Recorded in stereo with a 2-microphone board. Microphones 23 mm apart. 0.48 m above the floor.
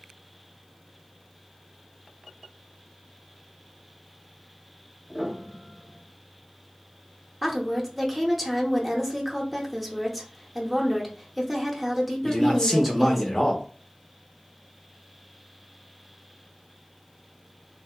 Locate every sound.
5.1 s a piano: 20° right (ahead or behind), 1.5 m
7.4 s a woman speaking: centre (ahead or behind), 0.9 m
12.2 s a man speaking: 35° left (ahead or behind), 1.0 m